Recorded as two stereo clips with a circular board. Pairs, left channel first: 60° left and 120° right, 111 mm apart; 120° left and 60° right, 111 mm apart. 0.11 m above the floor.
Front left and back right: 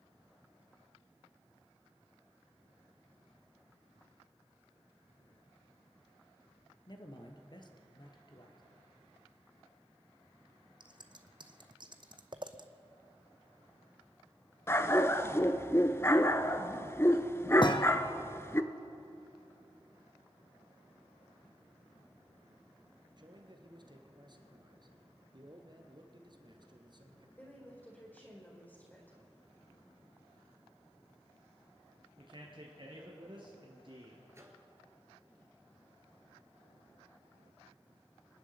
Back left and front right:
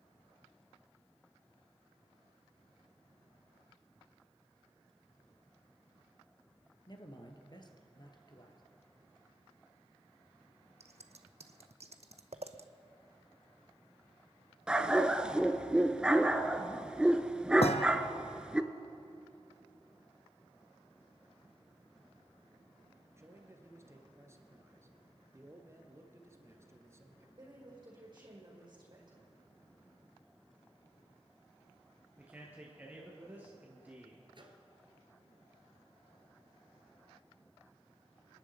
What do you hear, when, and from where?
6.9 s a man speaking: 90° left, 1.6 m
10.8 s scissors: 75° right, 0.9 m
14.7 s a dog barking: 15° left, 0.6 m
17.6 s a thud: 105° left, 1.0 m
23.2 s a man speaking: 115° right, 1.7 m
27.4 s a woman speaking: 15° right, 4.5 m
32.2 s a man speaking: 130° right, 2 m
34.3 s a microwave: 65° right, 1.7 m